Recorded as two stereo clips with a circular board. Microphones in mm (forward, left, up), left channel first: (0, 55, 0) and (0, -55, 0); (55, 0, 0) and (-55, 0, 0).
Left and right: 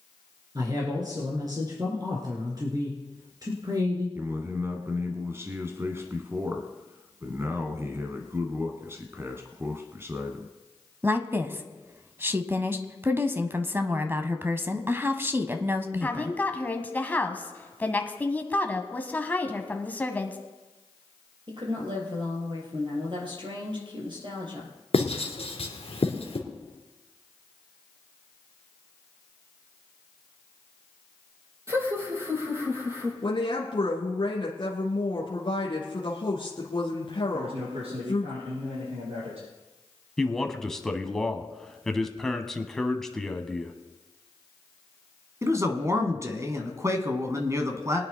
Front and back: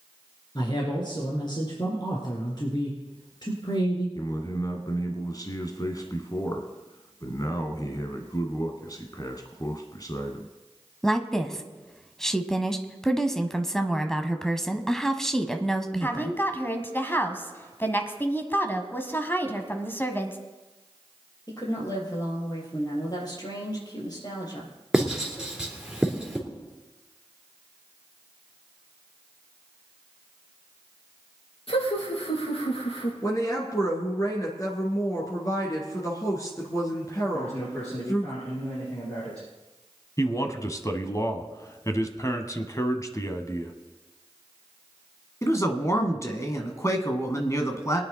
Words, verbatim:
I have also a message from Arthur unto thee, to pray thee. And would have not been able to see his face before, but now he had a good look as he passed close beside him. Like this. She finished, producing from somewhere about her person a half sheet of notepaper. Having got her into the house, the next thing he thought of was to hide her from the servants. He could not live long away from them without a strange, cute nostalgia. When the emperor who reigneth evermore provided for the host that was in peril. No person through... can't know anything about it. He wanted to study law, and his parents encouraged the idea. It was a warm day, and the Quaker woman near the platform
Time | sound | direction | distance
0.6 | a man speaking | 40° right | 3 m
4.2 | a man speaking | 35° right | 1.3 m
11.0 | a woman speaking | 80° right | 1.0 m
16.0 | a woman speaking | 40° left | 1.4 m
21.5 | a woman speaking | 50° right | 5 m
24.9 | writing | 95° left | 3 m
31.7 | laughter | 25° right | 6.5 m
33.2 | a woman speaking | 55° left | 2.5 m
37.3 | a man speaking | 75° right | 7.5 m
40.2 | a man speaking | 10° left | 1.2 m
45.4 | a man speaking | 45° right | 1.7 m